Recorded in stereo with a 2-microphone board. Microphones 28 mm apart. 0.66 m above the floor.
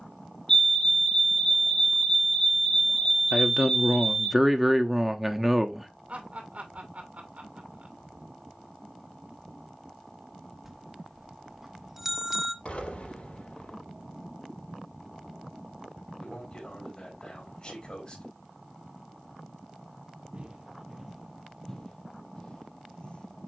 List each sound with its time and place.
0.5 s a fire alarm: 15° left (ahead or behind), 2.5 m
3.3 s a man speaking: 10° right (ahead or behind), 0.9 m
6.1 s laughter: 55° right (ahead or behind), 2.5 m
10.6 s a bell: 10° right (ahead or behind), 0.7 m
12.7 s an explosion: 40° left (ahead or behind), 5 m
16.2 s a man speaking: 25° left (ahead or behind), 3.5 m
20.3 s footsteps: 35° right (ahead or behind), 1.1 m; by 23.5 s 40° left (ahead or behind), 2.5 m